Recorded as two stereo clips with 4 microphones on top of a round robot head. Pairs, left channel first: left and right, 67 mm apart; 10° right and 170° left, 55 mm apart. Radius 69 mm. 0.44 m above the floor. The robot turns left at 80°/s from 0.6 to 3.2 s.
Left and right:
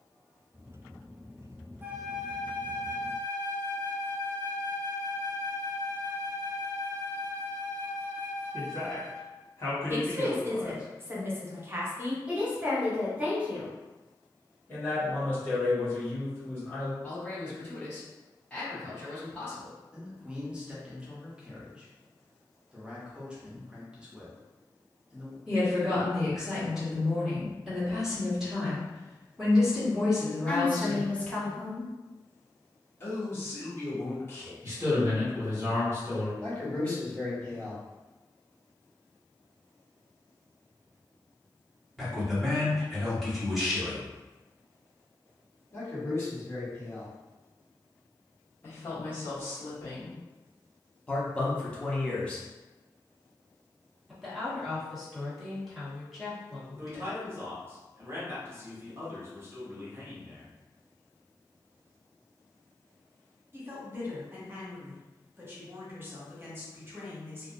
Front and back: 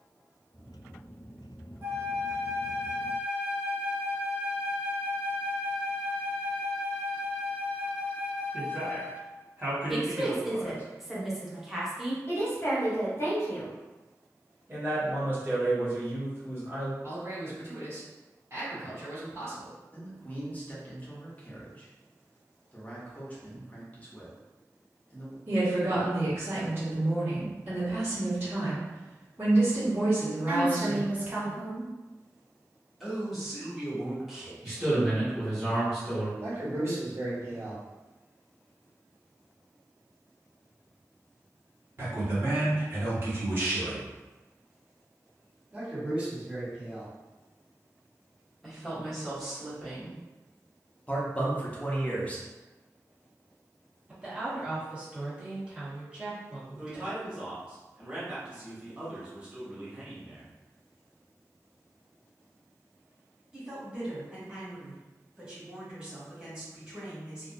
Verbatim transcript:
Exact. How good is it? Said Missus McCaskey. It is fairly good, thank you. In that monastery was a youth whose isle... All rain was gratuitous. Agriculture was impossible. Then the queen stepped into her carriage. The rat coachman cranked his whip. And the... He had forgotten the excitement of the morning and the passing of time, when distant voices roused him. Has come home. Oh, Sylvia won't kill. He stood a minute with his arm still. Doctor Bruce was very pale. Back with the man, and I'll give you a shilling. Doctor Bruce was very pale. I felt myself slipping. Hard bum for twenty years. At the outer office door, they encountered Jack Plum. So he tied up his ox and ran back to see if the others were still really hanging there. He felt bitter and angry, but she warned herself against betraying his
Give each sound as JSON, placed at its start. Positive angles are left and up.
{"t": 1.8, "sound": "a flute", "azimuth_deg": -145, "distance_m": 0.7}
{"t": 8.5, "sound": "a man speaking", "azimuth_deg": 120, "distance_m": 1.6}
{"t": 9.9, "sound": "a woman speaking", "azimuth_deg": -105, "distance_m": 0.8}
{"t": 12.3, "sound": "a woman speaking", "azimuth_deg": -20, "distance_m": 1.2}
{"t": 14.7, "sound": "a man speaking", "azimuth_deg": 135, "distance_m": 1.5}
{"t": 17.0, "sound": "a man speaking", "azimuth_deg": 160, "distance_m": 1.9}
{"t": 19.9, "sound": "a man speaking", "azimuth_deg": -30, "distance_m": 1.0}
{"t": 25.5, "sound": "a woman speaking", "azimuth_deg": -175, "distance_m": 1.4}
{"t": 30.5, "sound": "a woman speaking", "azimuth_deg": 145, "distance_m": 1.1}
{"t": 33.0, "sound": "a man speaking", "azimuth_deg": 90, "distance_m": 1.5}
{"t": 34.6, "sound": "a man speaking", "azimuth_deg": -120, "distance_m": 1.2}
{"t": 36.4, "sound": "a man speaking", "azimuth_deg": 155, "distance_m": 1.7}
{"t": 42.0, "sound": "a man speaking", "azimuth_deg": -175, "distance_m": 1.9}
{"t": 45.7, "sound": "a man speaking", "azimuth_deg": 115, "distance_m": 1.4}
{"t": 48.6, "sound": "a woman speaking", "azimuth_deg": 70, "distance_m": 1.3}
{"t": 51.1, "sound": "a man speaking", "azimuth_deg": 35, "distance_m": 0.8}
{"t": 54.1, "sound": "a woman speaking", "azimuth_deg": -175, "distance_m": 1.3}
{"t": 56.8, "sound": "a man speaking", "azimuth_deg": -125, "distance_m": 1.2}
{"t": 63.5, "sound": "a woman speaking", "azimuth_deg": -125, "distance_m": 1.4}